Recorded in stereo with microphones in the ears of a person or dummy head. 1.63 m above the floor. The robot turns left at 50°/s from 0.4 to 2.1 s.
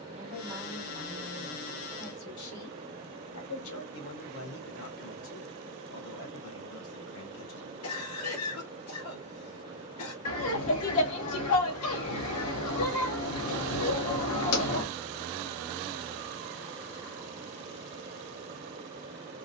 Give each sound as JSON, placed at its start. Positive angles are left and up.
{"t": 0.1, "sound": "a woman speaking", "azimuth_deg": -175, "distance_m": 1.9}
{"t": 3.9, "sound": "a man speaking", "side_deg": 70, "distance_m": 1.5}
{"t": 7.8, "sound": "a cough", "side_deg": 85, "distance_m": 1.9}
{"t": 10.2, "sound": "laughter", "side_deg": 85, "distance_m": 1.7}
{"t": 14.5, "sound": "a pop", "side_deg": 70, "distance_m": 2.0}